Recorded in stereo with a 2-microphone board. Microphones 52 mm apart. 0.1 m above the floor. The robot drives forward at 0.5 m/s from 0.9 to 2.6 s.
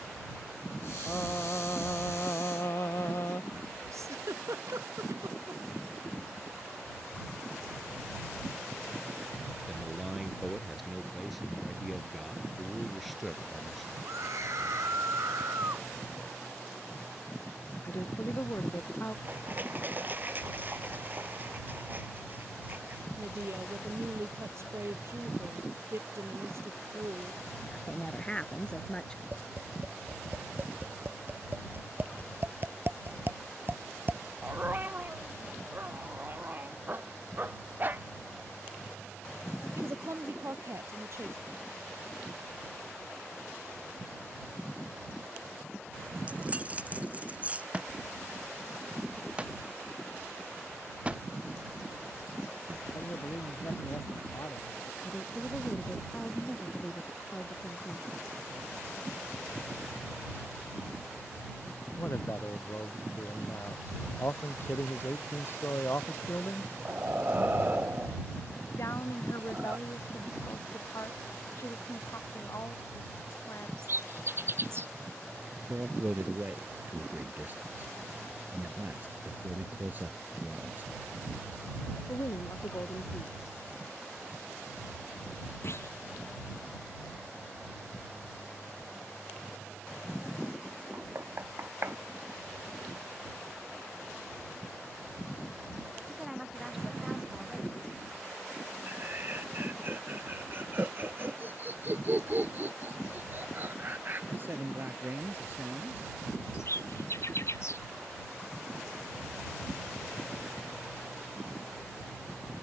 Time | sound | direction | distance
1.1 | singing | 30° left (ahead or behind) | ?
3.9 | a giggle | 70° right (ahead or behind) | ?
9.7 | a man speaking | centre (ahead or behind) | ?
12.6 | a man speaking | centre (ahead or behind) | ?
14.1 | a scream | 70° right (ahead or behind) | ?
17.8 | a woman speaking | 40° left (ahead or behind) | ?
19.2 | crushing | 40° right (ahead or behind) | ?
23.2 | a woman speaking | 55° right (ahead or behind) | ?
27.6 | a woman speaking | 20° left (ahead or behind) | ?
29.3 | tapping | 40° right (ahead or behind) | ?
34.4 | a dog barking | 40° right (ahead or behind) | ?
39.8 | a woman speaking | 60° right (ahead or behind) | ?
46.3 | keys jangling | 30° right (ahead or behind) | ?
47.7 | a thud | 25° right (ahead or behind) | ?
52.9 | a man speaking | 65° left (ahead or behind) | ?
55.0 | a woman speaking | 20° left (ahead or behind) | ?
62.0 | a man speaking | 45° left (ahead or behind) | ?
66.8 | breathing | 40° right (ahead or behind) | ?
68.8 | a woman speaking | 60° left (ahead or behind) | ?
73.8 | a bird | 50° right (ahead or behind) | ?
75.7 | a man speaking | 40° right (ahead or behind) | ?
82.1 | a woman speaking | 65° left (ahead or behind) | ?
85.6 | a clunk | 55° left (ahead or behind) | ?
90.9 | knocking | 50° right (ahead or behind) | ?
96.1 | a woman speaking | 5° right (ahead or behind) | ?
98.9 | laughter | 40° right (ahead or behind) | ?
104.3 | a man speaking | 40° right (ahead or behind) | ?
106.5 | a bird | 60° left (ahead or behind) | ?